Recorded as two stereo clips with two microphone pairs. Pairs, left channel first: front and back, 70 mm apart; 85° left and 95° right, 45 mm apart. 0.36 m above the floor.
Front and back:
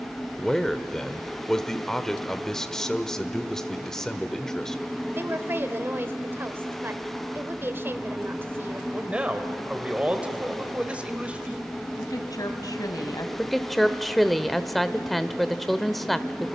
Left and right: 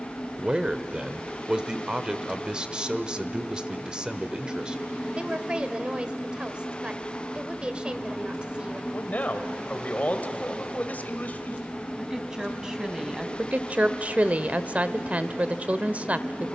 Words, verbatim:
Where, then, was the object of this so sedulously dissembled interest? They were afraid of the noise of the toast, but it would be a shame for them not to see you. What now? Are we all tall before this English tea? Cricket chirped shrilly outside the tent where the children slept with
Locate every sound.
0.4 s a man speaking: 75° right, 1.1 m
5.2 s a woman speaking: 150° right, 1.2 m
8.9 s a man speaking: 115° left, 2.0 m
12.0 s a woman speaking: 20° right, 2 m
13.4 s a woman speaking: 90° right, 0.9 m